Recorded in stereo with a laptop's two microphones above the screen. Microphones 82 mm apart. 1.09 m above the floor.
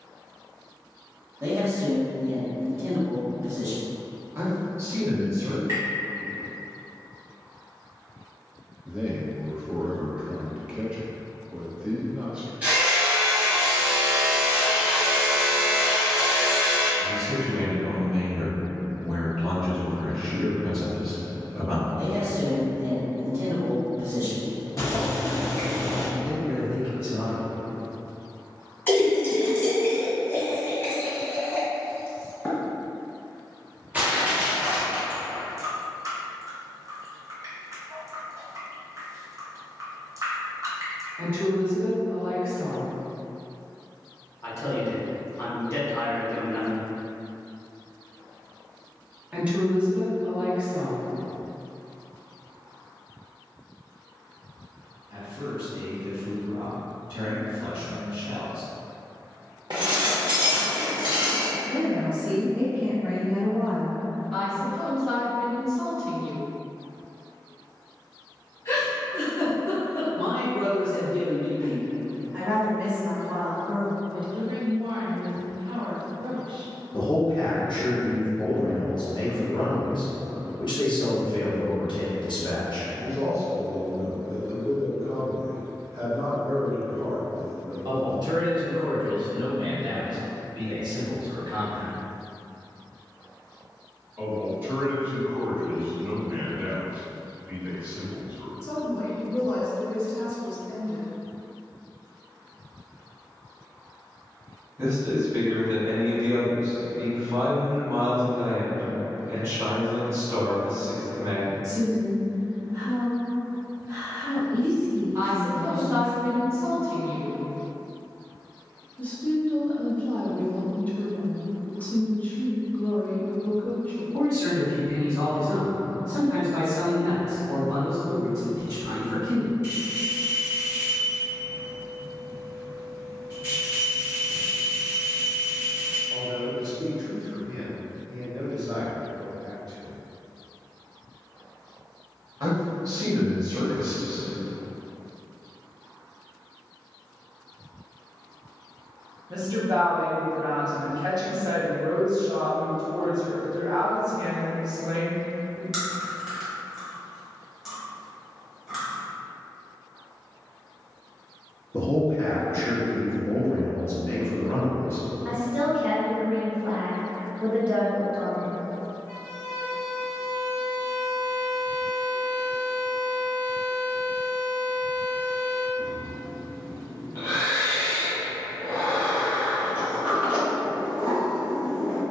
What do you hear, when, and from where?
1.4 s a man speaking: 35° right (ahead or behind), 1.0 m
4.3 s a man speaking: 35° right (ahead or behind), 0.8 m
5.7 s tapping: 40° right (ahead or behind), 1.1 m
8.8 s a man speaking: 10° right (ahead or behind), 0.8 m
12.6 s hammering: 20° right (ahead or behind), 0.7 m
17.0 s a man speaking: 5° left (ahead or behind), 0.6 m
22.0 s a man speaking: 35° right (ahead or behind), 1.6 m
24.8 s boiling: 35° left (ahead or behind), 0.6 m
26.2 s a man speaking: 40° right (ahead or behind), 1.0 m
28.9 s a splash: 25° left (ahead or behind), 1.6 m
33.9 s crushing: 20° right (ahead or behind), 0.6 m
35.4 s a running tap: 40° right (ahead or behind), 0.6 m
41.2 s a woman speaking: 25° right (ahead or behind), 1.0 m
44.4 s a man speaking: 35° left (ahead or behind), 0.9 m
49.3 s a woman speaking: 15° right (ahead or behind), 0.8 m
55.1 s a man speaking: 60° right (ahead or behind), 1.2 m
59.7 s dishes clattering: 70° right (ahead or behind), 0.9 m
61.6 s a woman speaking: 20° right (ahead or behind), 0.9 m
64.3 s a woman speaking: 5° left (ahead or behind), 1.3 m
68.7 s a giggle: 40° left (ahead or behind), 0.8 m
70.2 s a man speaking: 55° left (ahead or behind), 1.0 m
72.3 s a woman speaking: 20° right (ahead or behind), 1.4 m
74.1 s a woman speaking: 80° right, 0.6 m
76.9 s a man speaking: 70° left (ahead or behind), 0.8 m
82.9 s a man speaking: 35° right (ahead or behind), 0.9 m
87.8 s a man speaking: 60° right (ahead or behind), 0.9 m
94.2 s a man speaking: 25° right (ahead or behind), 1.3 m
98.6 s a woman speaking: 30° left (ahead or behind), 1.4 m
104.8 s a man speaking: 40° right (ahead or behind), 1.6 m
111.6 s a woman speaking: 45° right (ahead or behind), 1.4 m
115.2 s a woman speaking: 35° right (ahead or behind), 0.9 m
119.0 s a woman speaking: 20° left (ahead or behind), 0.6 m
124.1 s a man speaking: 60° right (ahead or behind), 1.2 m
129.6 s a bell: 40° right (ahead or behind), 1.7 m
136.1 s a man speaking: 55° right (ahead or behind), 0.8 m
142.4 s a man speaking: 50° right (ahead or behind), 0.8 m
149.3 s a woman speaking: 55° right (ahead or behind), 0.7 m
155.7 s chewing: 5° right (ahead or behind), 0.9 m
161.7 s a man speaking: 30° left (ahead or behind), 0.6 m
165.2 s a woman speaking: 15° right (ahead or behind), 0.5 m
169.1 s a violin: 25° left (ahead or behind), 1.2 m
175.8 s breathing: 40° left (ahead or behind), 1.2 m
179.7 s a sliding door: 20° right (ahead or behind), 1.3 m